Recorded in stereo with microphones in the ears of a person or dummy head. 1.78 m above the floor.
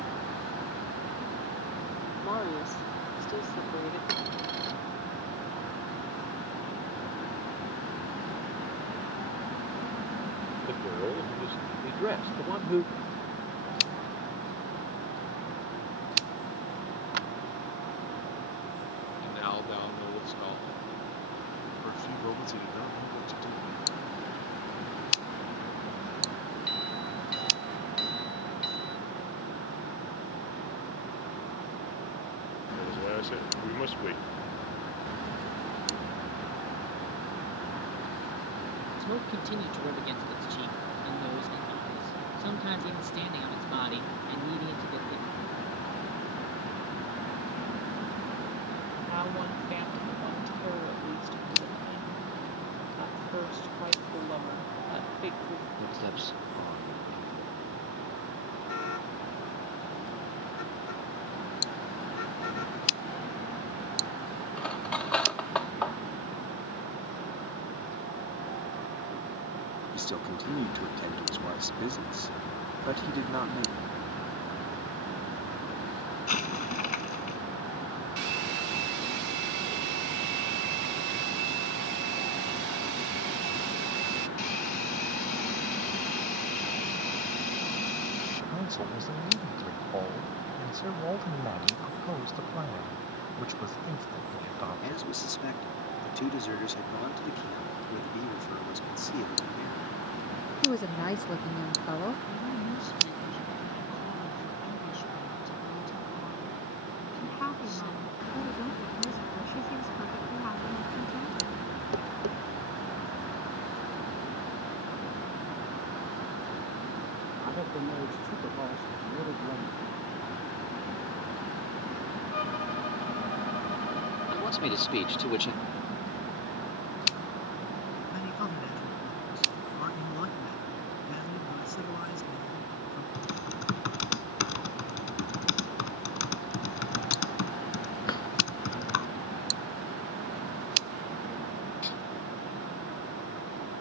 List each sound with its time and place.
2.2 s a woman speaking: 15° left (ahead or behind); by 4.0 s 40° left (ahead or behind)
4.1 s a dropped coin: 45° right (ahead or behind)
10.7 s a man speaking: 5° right (ahead or behind)
17.1 s a clap: 45° right (ahead or behind)
19.2 s a man speaking: 65° left (ahead or behind)
21.8 s a man speaking: 80° left
26.7 s a clink: 5° left (ahead or behind)
32.8 s a man speaking: 45° left (ahead or behind)
39.0 s a man speaking: 45° right (ahead or behind)
49.1 s a woman speaking: 45° right (ahead or behind)
55.8 s footsteps: 75° right (ahead or behind); by 57.5 s 65° right (ahead or behind)
58.7 s a car horn: 70° left (ahead or behind)
64.6 s cutlery clinking: 10° left (ahead or behind)
69.9 s a man speaking: 35° right (ahead or behind)
76.3 s an explosion: 35° left (ahead or behind)
78.2 s a hair dryer: 50° right (ahead or behind)
84.4 s a hair dryer: 50° left (ahead or behind)
88.5 s a man speaking: 30° right (ahead or behind)
94.8 s a man speaking: 55° left (ahead or behind)
100.6 s a woman speaking: 10° left (ahead or behind)
102.2 s a woman speaking: 85° left
107.2 s a woman speaking: 5° left (ahead or behind)
111.9 s tapping: 90° right
117.4 s a man speaking: 40° right (ahead or behind)
122.3 s a violin: 25° left (ahead or behind)
124.3 s a man speaking: 40° left (ahead or behind)
128.1 s a man speaking: 45° left (ahead or behind)
133.2 s typing on a keyboard: 70° left (ahead or behind)
138.1 s a drawer: 15° left (ahead or behind)
141.8 s dishes clattering: 20° left (ahead or behind)